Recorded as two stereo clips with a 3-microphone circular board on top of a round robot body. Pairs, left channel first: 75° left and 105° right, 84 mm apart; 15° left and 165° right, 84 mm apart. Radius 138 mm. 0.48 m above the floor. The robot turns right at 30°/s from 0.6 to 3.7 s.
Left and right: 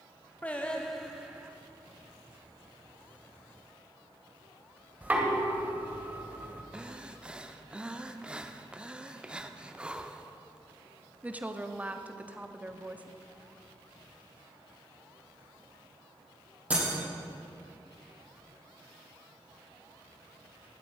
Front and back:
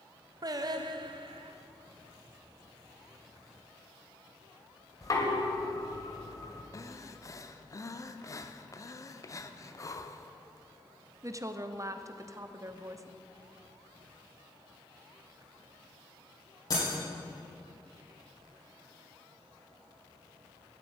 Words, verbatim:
The children laughed at the top of their voices.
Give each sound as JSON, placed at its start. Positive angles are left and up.
{"t": 0.4, "sound": "singing", "azimuth_deg": 150, "distance_m": 0.6}
{"t": 5.0, "sound": "knocking", "azimuth_deg": -35, "distance_m": 2.0}
{"t": 6.7, "sound": "breathing", "azimuth_deg": -30, "distance_m": 1.0}
{"t": 11.2, "sound": "a woman speaking", "azimuth_deg": -170, "distance_m": 1.1}
{"t": 16.7, "sound": "breaking glass", "azimuth_deg": -35, "distance_m": 6.5}